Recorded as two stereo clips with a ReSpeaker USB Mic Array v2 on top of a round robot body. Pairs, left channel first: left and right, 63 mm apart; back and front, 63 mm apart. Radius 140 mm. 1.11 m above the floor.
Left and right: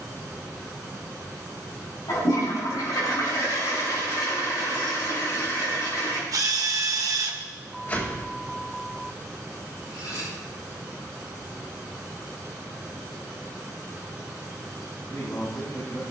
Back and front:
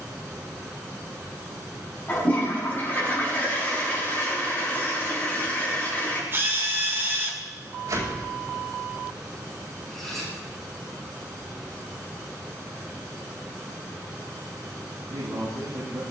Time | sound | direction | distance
2.1 | a toilet flushing | 120° left | 5.5 m
6.3 | a drill | 55° right | 1.8 m
7.9 | a whoosh | 30° left | 8 m
9.9 | cutlery clinking | 95° left | 8 m
15.1 | a man speaking | 50° left | 8.5 m